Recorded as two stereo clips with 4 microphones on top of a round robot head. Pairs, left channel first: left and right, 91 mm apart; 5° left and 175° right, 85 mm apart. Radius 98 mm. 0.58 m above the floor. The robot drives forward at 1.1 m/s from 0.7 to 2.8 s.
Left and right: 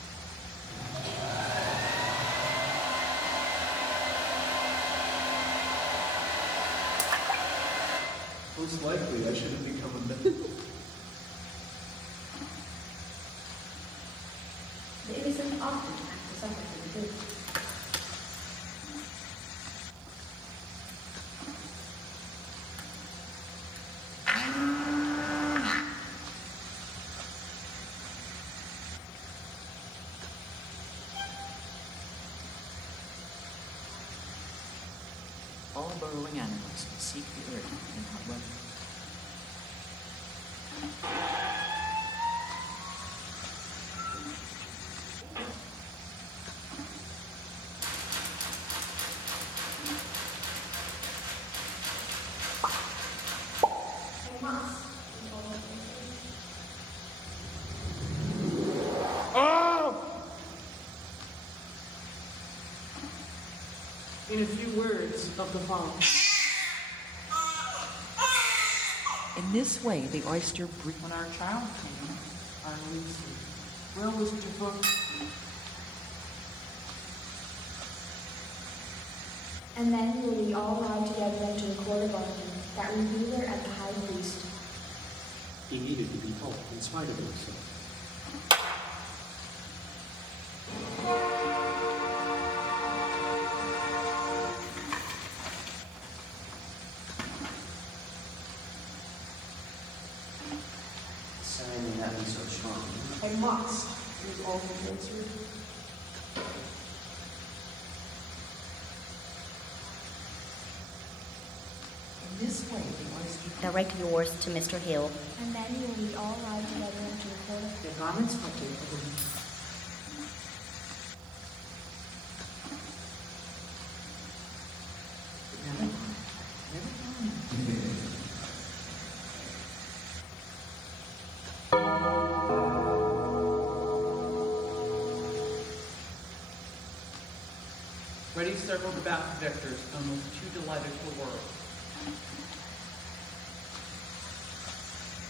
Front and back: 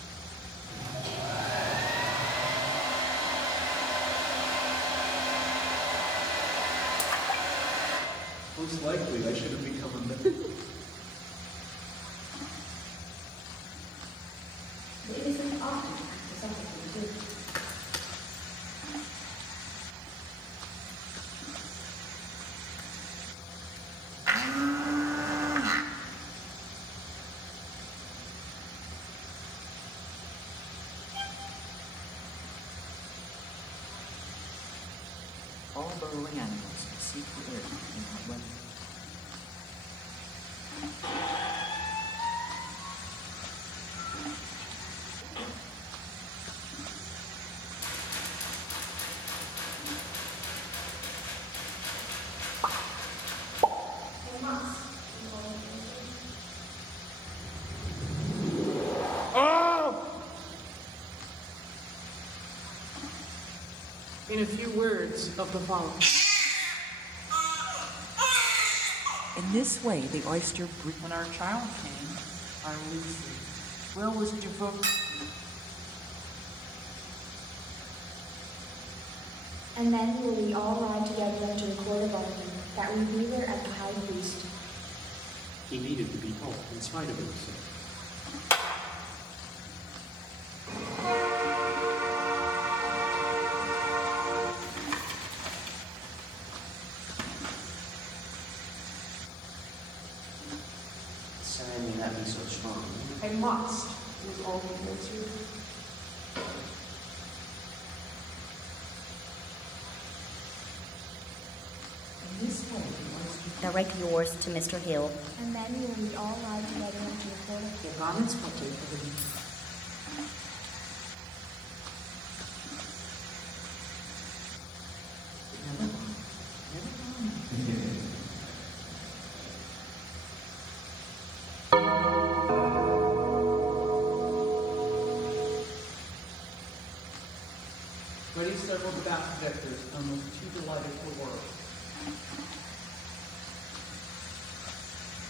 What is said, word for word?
Most likely, I shouldn't be coming back. It isn't often to practice everything good. All burrowing animals seek the earth in hot weather. In a few words of the following. In this way, the oyster breathed. When our child came, our Lucy, where was it your book? And then will we all ride together into the court of Arden, that we be there at the high feast. He needed to be told, in spite of himself. May not be so strong. I must, was all he answered. In this way, direct yours to Mister Hill. And then will we all ride together into the court of the garments for Ready circled the bout of victors, almost too delighted for words.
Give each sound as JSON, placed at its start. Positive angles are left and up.
{"t": 0.9, "sound": "a hair dryer", "azimuth_deg": -140, "distance_m": 4.0}
{"t": 7.0, "sound": "a splash", "azimuth_deg": -45, "distance_m": 1.7}
{"t": 8.6, "sound": "a man speaking", "azimuth_deg": -75, "distance_m": 4.0}
{"t": 10.2, "sound": "a giggle", "azimuth_deg": -120, "distance_m": 0.7}
{"t": 15.0, "sound": "a woman speaking", "azimuth_deg": -30, "distance_m": 3.0}
{"t": 17.3, "sound": "crushing", "azimuth_deg": -60, "distance_m": 1.6}
{"t": 24.3, "sound": "a blender", "azimuth_deg": 165, "distance_m": 1.4}
{"t": 31.1, "sound": "a violin", "azimuth_deg": -145, "distance_m": 1.8}
{"t": 35.8, "sound": "a man speaking", "azimuth_deg": 0, "distance_m": 1.2}
{"t": 41.0, "sound": "a squeak", "azimuth_deg": -35, "distance_m": 1.2}
{"t": 47.8, "sound": "a rattle", "azimuth_deg": -55, "distance_m": 3.5}
{"t": 52.6, "sound": "a pop", "azimuth_deg": -140, "distance_m": 1.3}
{"t": 54.2, "sound": "a woman speaking", "azimuth_deg": 175, "distance_m": 7.5}
{"t": 57.2, "sound": "a whoosh", "azimuth_deg": -65, "distance_m": 3.0}
{"t": 59.3, "sound": "a scream", "azimuth_deg": 40, "distance_m": 0.9}
{"t": 64.3, "sound": "a woman speaking", "azimuth_deg": 145, "distance_m": 1.5}
{"t": 66.0, "sound": "a baby crying", "azimuth_deg": -155, "distance_m": 3.0}
{"t": 69.4, "sound": "a woman speaking", "azimuth_deg": -155, "distance_m": 0.6}
{"t": 71.0, "sound": "a woman speaking", "azimuth_deg": 130, "distance_m": 1.3}
{"t": 74.8, "sound": "a clink", "azimuth_deg": -125, "distance_m": 1.7}
{"t": 79.8, "sound": "a woman speaking", "azimuth_deg": 175, "distance_m": 4.0}
{"t": 85.7, "sound": "a man speaking", "azimuth_deg": -80, "distance_m": 2.5}
{"t": 88.5, "sound": "a clap", "azimuth_deg": -60, "distance_m": 1.6}
{"t": 90.7, "sound": "a bell", "azimuth_deg": 125, "distance_m": 1.3}
{"t": 94.6, "sound": "tapping", "azimuth_deg": -170, "distance_m": 2.5}
{"t": 101.4, "sound": "a man speaking", "azimuth_deg": -145, "distance_m": 3.5}
{"t": 103.2, "sound": "a woman speaking", "azimuth_deg": -95, "distance_m": 4.0}
{"t": 106.3, "sound": "a cupboard door", "azimuth_deg": -100, "distance_m": 7.5}
{"t": 112.2, "sound": "a woman speaking", "azimuth_deg": -40, "distance_m": 4.0}
{"t": 113.6, "sound": "a woman speaking", "azimuth_deg": 35, "distance_m": 0.9}
{"t": 115.4, "sound": "a woman speaking", "azimuth_deg": -145, "distance_m": 1.1}
{"t": 117.8, "sound": "a woman speaking", "azimuth_deg": 165, "distance_m": 2.0}
{"t": 119.2, "sound": "keys jangling", "azimuth_deg": -15, "distance_m": 2.0}
{"t": 125.5, "sound": "a woman speaking", "azimuth_deg": -45, "distance_m": 1.5}
{"t": 127.5, "sound": "laughter", "azimuth_deg": -165, "distance_m": 6.5}
{"t": 131.7, "sound": "a bell", "azimuth_deg": 150, "distance_m": 0.6}
{"t": 138.3, "sound": "a woman speaking", "azimuth_deg": -20, "distance_m": 3.0}